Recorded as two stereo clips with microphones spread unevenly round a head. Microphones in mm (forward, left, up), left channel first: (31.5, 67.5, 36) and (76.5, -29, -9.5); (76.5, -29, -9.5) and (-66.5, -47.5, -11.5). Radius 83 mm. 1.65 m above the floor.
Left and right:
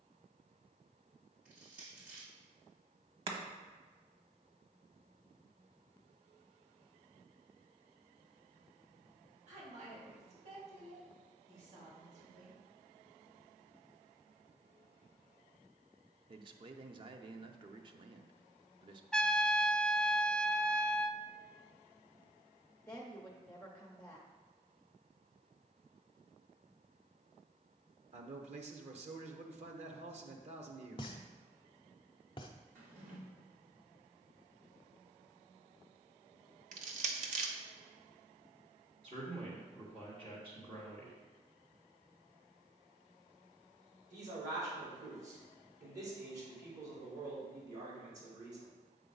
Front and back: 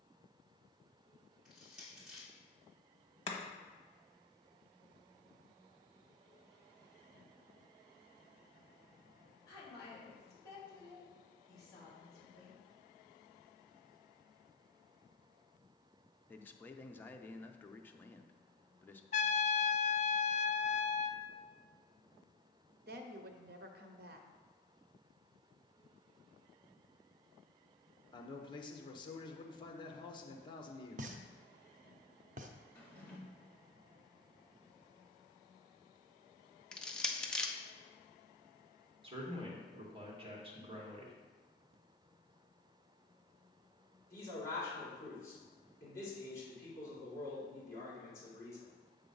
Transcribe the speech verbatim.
I might have expected it, he sobbed miserably. They displayed anxiety enough to reach land, but as then he would never come back. I know places where soldiers wouldn't find that horse in a thousand years. Certainly, replied Jackson Crowley. These are rational proofs. In this age, the peoples of the world need the arguments of reason.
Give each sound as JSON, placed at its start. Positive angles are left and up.
{"t": 1.4, "sound": "crushing", "azimuth_deg": -90, "distance_m": 3.5}
{"t": 3.3, "sound": "chopping", "azimuth_deg": -25, "distance_m": 1.3}
{"t": 9.5, "sound": "a woman speaking", "azimuth_deg": -55, "distance_m": 3.5}
{"t": 16.3, "sound": "a man speaking", "azimuth_deg": -40, "distance_m": 0.5}
{"t": 19.1, "sound": "a trumpet", "azimuth_deg": 45, "distance_m": 0.6}
{"t": 22.9, "sound": "a woman speaking", "azimuth_deg": -160, "distance_m": 0.9}
{"t": 28.1, "sound": "a man speaking", "azimuth_deg": -50, "distance_m": 1.2}
{"t": 31.0, "sound": "a pop", "azimuth_deg": 150, "distance_m": 0.5}
{"t": 32.8, "sound": "a drawer", "azimuth_deg": -70, "distance_m": 1.9}
{"t": 36.7, "sound": "crushing", "azimuth_deg": -80, "distance_m": 0.9}
{"t": 39.0, "sound": "a man speaking", "azimuth_deg": -120, "distance_m": 2.0}
{"t": 44.1, "sound": "a man speaking", "azimuth_deg": -60, "distance_m": 3.5}